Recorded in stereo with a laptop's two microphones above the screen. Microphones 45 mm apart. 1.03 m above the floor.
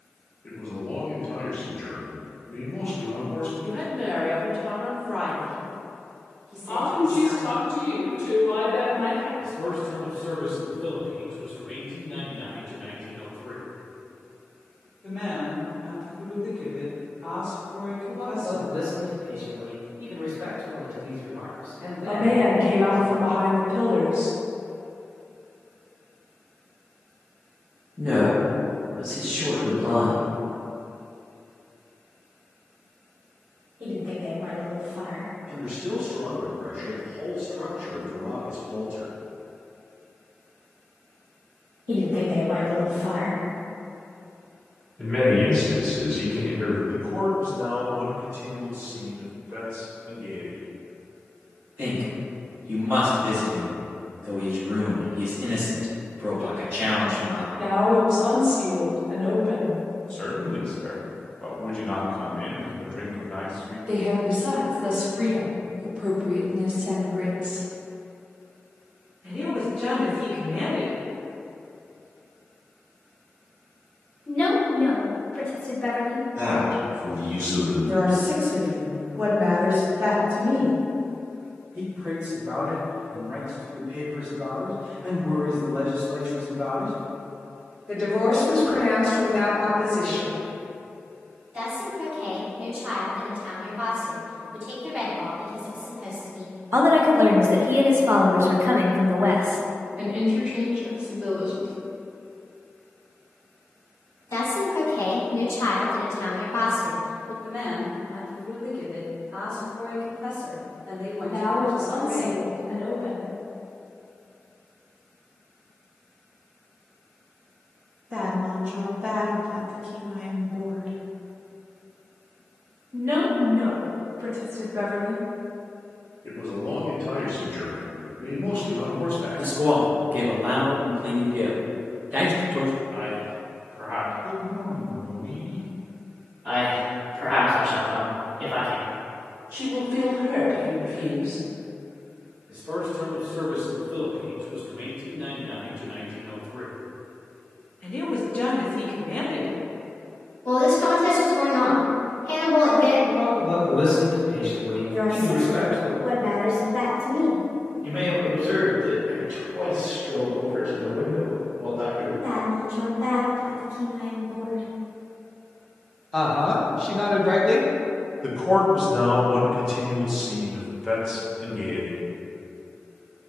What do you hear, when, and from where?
0.4 s a man speaking: 35° left (ahead or behind), 0.8 m
3.6 s a woman speaking: 10° right (ahead or behind), 0.9 m
6.7 s a woman speaking: 70° left (ahead or behind), 1.0 m
9.4 s a man speaking: 10° left (ahead or behind), 0.8 m
15.0 s a woman speaking: 10° right (ahead or behind), 1.6 m
18.1 s a man speaking: 65° right (ahead or behind), 1.7 m
22.1 s a woman speaking: 45° right (ahead or behind), 1.2 m
28.0 s a woman speaking: 30° right (ahead or behind), 0.6 m
33.8 s a woman speaking: 60° right (ahead or behind), 1.5 m
35.5 s a man speaking: 35° right (ahead or behind), 1.4 m
41.9 s a woman speaking: 65° right (ahead or behind), 0.8 m
45.0 s a man speaking: centre (ahead or behind), 1.5 m
46.9 s a man speaking: 55° right (ahead or behind), 1.2 m
51.8 s a man speaking: 55° right (ahead or behind), 1.5 m
57.6 s a woman speaking: 20° right (ahead or behind), 1.4 m
60.1 s a man speaking: 25° left (ahead or behind), 0.6 m
63.9 s a woman speaking: 25° right (ahead or behind), 1.1 m
69.2 s a woman speaking: 30° right (ahead or behind), 0.8 m
74.3 s a woman speaking: 30° left (ahead or behind), 1.1 m
76.4 s a man speaking: 60° right (ahead or behind), 1.9 m
77.9 s a woman speaking: 45° right (ahead or behind), 0.8 m
81.8 s a man speaking: 35° right (ahead or behind), 0.9 m
87.9 s a woman speaking: 10° left (ahead or behind), 1.2 m
91.5 s a woman speaking: 25° right (ahead or behind), 0.9 m
96.7 s a woman speaking: 60° right (ahead or behind), 0.5 m
100.0 s a woman speaking: 25° right (ahead or behind), 1.0 m
104.3 s a woman speaking: 70° left (ahead or behind), 0.6 m
107.4 s a woman speaking: 75° right (ahead or behind), 1.8 m
111.3 s a woman speaking: 65° left (ahead or behind), 0.9 m
118.1 s a woman speaking: 25° right (ahead or behind), 0.6 m
122.9 s a woman speaking: 75° right (ahead or behind), 0.6 m
126.2 s a man speaking: 45° left (ahead or behind), 0.9 m
129.4 s a man speaking: 40° right (ahead or behind), 0.6 m
132.9 s a man speaking: 55° right (ahead or behind), 1.7 m
134.2 s a man speaking: 40° left (ahead or behind), 0.9 m
136.4 s a man speaking: 25° right (ahead or behind), 0.8 m
139.5 s a woman speaking: 60° right (ahead or behind), 1.7 m
142.5 s a man speaking: 35° right (ahead or behind), 0.9 m
147.8 s a woman speaking: 30° left (ahead or behind), 0.7 m
150.4 s a woman speaking: 60° left (ahead or behind), 1.3 m
153.1 s a man speaking: 10° left (ahead or behind), 1.6 m
154.9 s a woman speaking: 40° right (ahead or behind), 1.8 m
157.8 s a man speaking: 50° right (ahead or behind), 0.8 m
162.2 s a woman speaking: 65° right (ahead or behind), 1.8 m
166.1 s a woman speaking: 5° left (ahead or behind), 0.6 m
168.2 s a man speaking: 10° right (ahead or behind), 0.5 m